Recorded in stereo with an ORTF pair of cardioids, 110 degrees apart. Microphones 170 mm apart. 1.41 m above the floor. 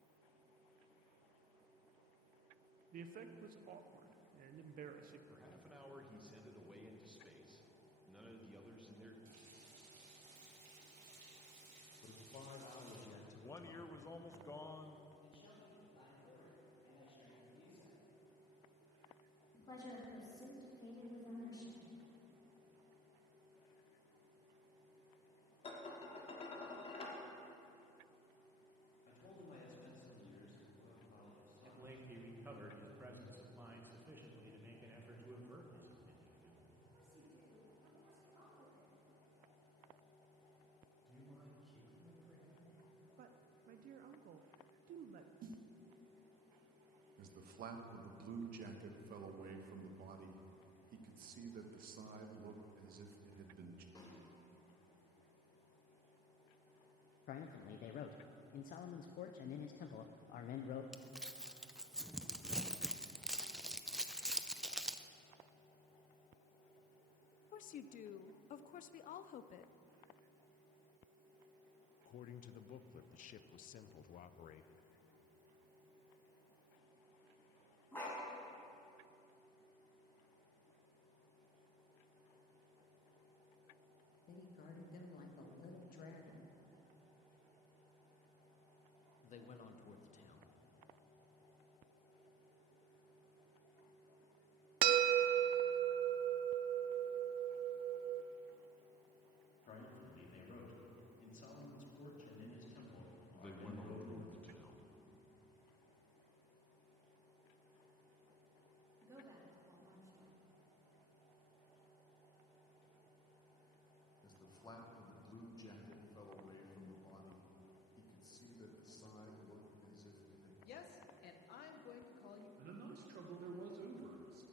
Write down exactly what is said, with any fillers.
The effect was awkward and embarrassing. For half an hour, he sent it away into space. None of the others in there. One ear was almost gone. Pleasure of pursuit faded with ownership. I told him I had spent some years as a politics. At length he recovered his presence of mind sufficiently to make an effort to avert his opinion. Do you mind keeping me for him? But, my dear uncle, do let me. As the flap of the blue jacket fell away from the body, he could see that the side looked as if it had been changed. Triumphantly they wrote, in Solomon's porch and in his temple, our men wrote. Of course you do. Of course we all hope it. According to the booklet, the ship was simple to operate. They guarded them like a little dragon. They went on toward the town. Triumphantly they wrote, in Solomon's porch and in his temple. They went on toward the town. Go back on one side. As the flap of the blue jacket fell away from the body, he could see that the side looked as if it had... Yes, and I'm going to call you... And a nice trouble there was over.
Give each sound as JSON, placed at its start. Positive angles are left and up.
{"t": 2.9, "sound": "a man speaking", "azimuth_deg": -60, "distance_m": 0.8}
{"t": 5.3, "sound": "a man speaking", "azimuth_deg": -5, "distance_m": 1.5}
{"t": 9.2, "sound": "a running tap", "azimuth_deg": -50, "distance_m": 3.5}
{"t": 12.0, "sound": "a man speaking", "azimuth_deg": 45, "distance_m": 1.6}
{"t": 13.4, "sound": "a man speaking", "azimuth_deg": 20, "distance_m": 0.9}
{"t": 15.2, "sound": "a man speaking", "azimuth_deg": 35, "distance_m": 3.0}
{"t": 19.5, "sound": "a woman speaking", "azimuth_deg": 25, "distance_m": 4.0}
{"t": 25.6, "sound": "dishes clattering", "azimuth_deg": 40, "distance_m": 1.9}
{"t": 29.1, "sound": "a man speaking", "azimuth_deg": 50, "distance_m": 3.0}
{"t": 31.6, "sound": "a man speaking", "azimuth_deg": -10, "distance_m": 1.7}
{"t": 36.9, "sound": "a woman speaking", "azimuth_deg": -30, "distance_m": 3.0}
{"t": 41.0, "sound": "a man speaking", "azimuth_deg": -5, "distance_m": 3.5}
{"t": 43.2, "sound": "a woman speaking", "azimuth_deg": -60, "distance_m": 0.5}
{"t": 45.4, "sound": "a snare drum", "azimuth_deg": -60, "distance_m": 0.9}
{"t": 47.2, "sound": "a man speaking", "azimuth_deg": -65, "distance_m": 1.2}
{"t": 54.0, "sound": "a snare drum", "azimuth_deg": 20, "distance_m": 3.5}
{"t": 57.3, "sound": "a man speaking", "azimuth_deg": 60, "distance_m": 0.6}
{"t": 60.9, "sound": "crumpling", "azimuth_deg": -5, "distance_m": 0.5}
{"t": 67.5, "sound": "a woman speaking", "azimuth_deg": 55, "distance_m": 0.5}
{"t": 72.0, "sound": "a man speaking", "azimuth_deg": 55, "distance_m": 0.6}
{"t": 77.9, "sound": "a dog barking", "azimuth_deg": 10, "distance_m": 4.0}
{"t": 84.3, "sound": "a woman speaking", "azimuth_deg": 60, "distance_m": 1.6}
{"t": 89.2, "sound": "a man speaking", "azimuth_deg": 45, "distance_m": 1.0}
{"t": 94.8, "sound": "a bell", "azimuth_deg": -65, "distance_m": 0.6}
{"t": 99.7, "sound": "a man speaking", "azimuth_deg": 50, "distance_m": 2.5}
{"t": 103.3, "sound": "a man speaking", "azimuth_deg": 5, "distance_m": 1.3}
{"t": 109.0, "sound": "a woman speaking", "azimuth_deg": -20, "distance_m": 2.5}
{"t": 114.2, "sound": "a man speaking", "azimuth_deg": 25, "distance_m": 1.6}
{"t": 120.7, "sound": "a woman speaking", "azimuth_deg": 70, "distance_m": 1.2}
{"t": 122.6, "sound": "a man speaking", "azimuth_deg": -65, "distance_m": 1.2}